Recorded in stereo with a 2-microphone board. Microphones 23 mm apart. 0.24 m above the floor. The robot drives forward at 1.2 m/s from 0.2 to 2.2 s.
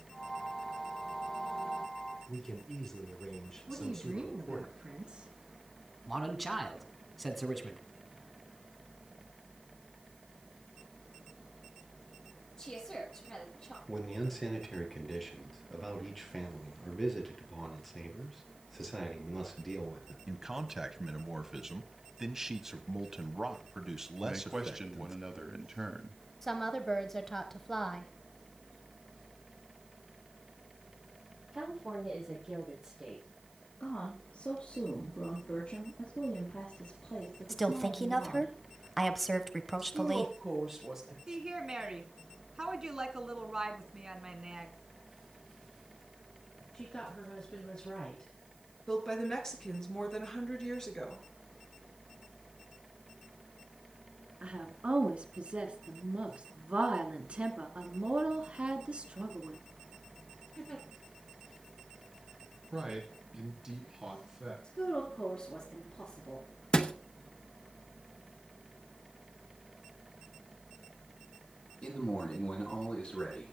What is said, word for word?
We can easily arrange what some sort of report. Prince? Modern child, said Sir Richmond. When the unsanitary conditions about each family are visited upon its neighbors, society must deal with it. In contact metamorphism, thin sheets of molten rock produce less effect. They question one another in turn. Some other birds are taught to fly. California is a gilded state. Gone so soon, groaned Bertram, as William passed his plate. Still thinking of her? I observed reproachfully. Who, of course, was the... See here, Mary. How would you like a little ride with me on my nag? She thought her husband was right. Built by the Mexicans more than a hundred years ago. I have always possessed the most violent temper a mortal had to struggle with. Right, in deep hot fat. School, of course, was impossible. In the morning, when all is ready,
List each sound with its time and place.
2.3 s a man speaking: 30° left (ahead or behind), 1.7 m
3.7 s a woman speaking: 45° right (ahead or behind), 3 m
6.1 s a man speaking: 5° left (ahead or behind), 1.9 m
12.6 s a woman speaking: 40° left (ahead or behind), 6 m
13.9 s a man speaking: 15° left (ahead or behind), 4 m
20.3 s a man speaking: 15° right (ahead or behind), 1.4 m
24.2 s a man speaking: 25° right (ahead or behind), 1.4 m
26.4 s a woman speaking: 15° left (ahead or behind), 1.2 m
31.5 s a woman speaking: 20° right (ahead or behind), 6 m
33.8 s a woman speaking: 75° left (ahead or behind), 5.5 m
37.5 s a woman speaking: 5° left (ahead or behind), 1.1 m
39.8 s a woman speaking: 10° right (ahead or behind), 6 m
41.3 s a woman speaking: 25° right (ahead or behind), 2.5 m
46.7 s a woman speaking: 45° left (ahead or behind), 3.5 m
48.9 s a woman speaking: 30° left (ahead or behind), 4 m
54.4 s a woman speaking: 60° right (ahead or behind), 2.5 m
60.6 s a giggle: 45° left (ahead or behind), 4 m
62.7 s a man speaking: 25° right (ahead or behind), 3.5 m
64.6 s a woman speaking: 65° left (ahead or behind), 3.5 m
66.7 s a thud: 45° left (ahead or behind), 1.0 m
71.8 s a man speaking: 70° left (ahead or behind), 7 m